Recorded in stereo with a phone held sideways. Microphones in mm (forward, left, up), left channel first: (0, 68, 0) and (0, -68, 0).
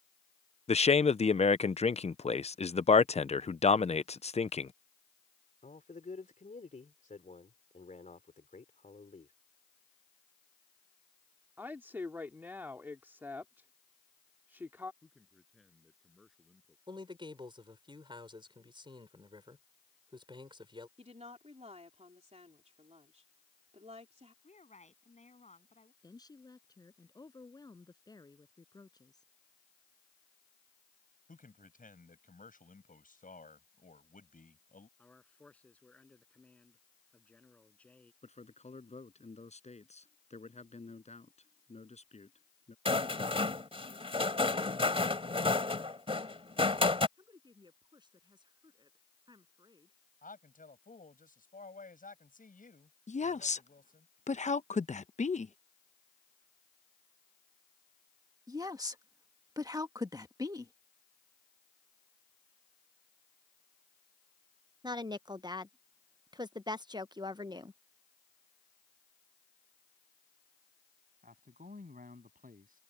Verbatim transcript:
The shame of the American drinking place is the bartender who dominates its thinking. All for the good of the community, said one, and ran off with a great hollow leaf. I'd say right now, except Chicago. Who can pretend that commercial info? Only the gables of a few houses can be seen from the river, whose banks of yellow. He did not rely upon the sandwich for lunch, but liked to have. We're right, and they are wrong, but I. Then she left her and overwhelmed the fairy with reproaches. Who can pretend that commercial imposts are, or would be, a... Our forces were under the command of General J. But for the colored vote in those states, there would have been no doubt, no dispute. No... Somebody gave me a push that has hurt it, I'm afraid. I can tell a fool just as far away as I can see you. Yes, but how could that be? Yes, but how could that be? Not a nickel, Dad. 'Twas the best joke you ever knew. After going round the place,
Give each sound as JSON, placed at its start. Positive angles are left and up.
{"t": 0.7, "sound": "a man speaking", "side_deg": 50}
{"t": 5.6, "sound": "a man speaking", "side_deg": 70}
{"t": 11.6, "sound": "a woman speaking", "side_deg": -15}
{"t": 15.0, "sound": "a man speaking", "side_deg": 0}
{"t": 16.9, "sound": "a man speaking", "side_deg": -35}
{"t": 21.0, "sound": "a woman speaking", "side_deg": -55}
{"t": 24.4, "sound": "a woman speaking", "side_deg": 60}
{"t": 26.0, "sound": "a woman speaking", "side_deg": 30}
{"t": 31.3, "sound": "a man speaking", "side_deg": 85}
{"t": 35.0, "sound": "a man speaking", "side_deg": 10}
{"t": 38.2, "sound": "a man speaking", "side_deg": 55}
{"t": 42.9, "sound": "a rattle", "side_deg": -45}
{"t": 47.2, "sound": "a woman speaking", "side_deg": -35}
{"t": 50.2, "sound": "a man speaking", "side_deg": 80}
{"t": 53.1, "sound": "a woman speaking", "side_deg": 60}
{"t": 58.5, "sound": "a woman speaking", "side_deg": -30}
{"t": 64.8, "sound": "a woman speaking", "side_deg": -30}
{"t": 71.2, "sound": "a man speaking", "side_deg": -80}